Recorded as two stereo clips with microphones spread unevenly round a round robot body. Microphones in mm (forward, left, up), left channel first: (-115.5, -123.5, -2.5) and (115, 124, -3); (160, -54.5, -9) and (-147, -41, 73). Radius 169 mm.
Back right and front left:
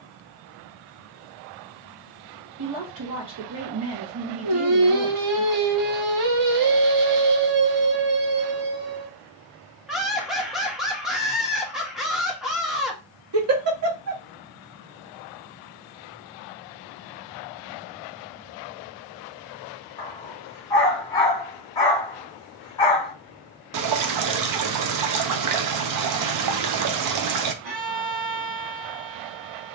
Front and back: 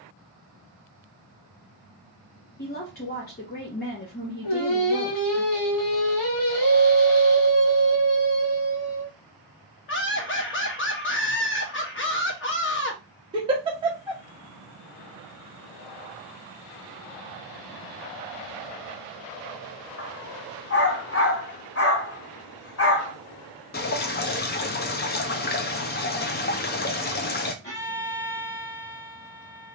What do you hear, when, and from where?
2.6 s a woman speaking: 35° left, 1.2 m
4.4 s singing: 15° left, 1.3 m
9.9 s laughter: 40° right, 1.4 m
13.3 s a giggle: 95° left, 0.9 m
20.0 s a dog barking: 50° right, 1.8 m
23.7 s dripping: 35° left, 0.6 m
27.6 s a violin: 50° left, 2.0 m